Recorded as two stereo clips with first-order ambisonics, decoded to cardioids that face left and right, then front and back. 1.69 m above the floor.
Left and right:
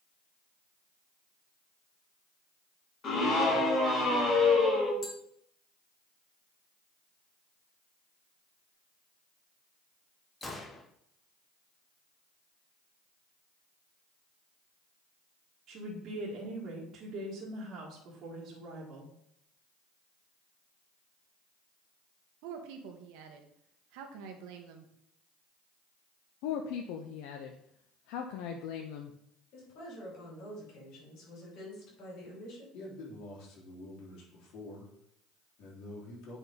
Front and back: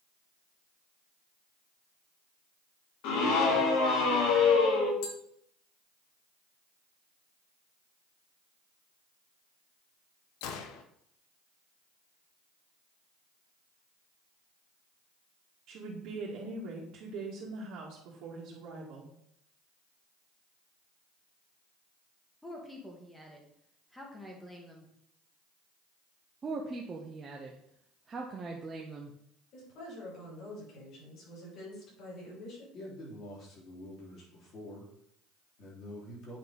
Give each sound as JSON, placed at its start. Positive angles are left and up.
{"t": 3.0, "sound": "a scream", "azimuth_deg": 30, "distance_m": 2.5}
{"t": 5.0, "sound": "tapping", "azimuth_deg": 20, "distance_m": 1.4}
{"t": 10.4, "sound": "a gunshot", "azimuth_deg": 10, "distance_m": 0.9}
{"t": 15.7, "sound": "a woman speaking", "azimuth_deg": -145, "distance_m": 1.7}
{"t": 22.4, "sound": "a woman speaking", "azimuth_deg": -85, "distance_m": 1.3}
{"t": 26.4, "sound": "a woman speaking", "azimuth_deg": 110, "distance_m": 0.8}
{"t": 29.5, "sound": "a woman speaking", "azimuth_deg": 45, "distance_m": 5.5}
{"t": 32.7, "sound": "a man speaking", "azimuth_deg": 50, "distance_m": 3.5}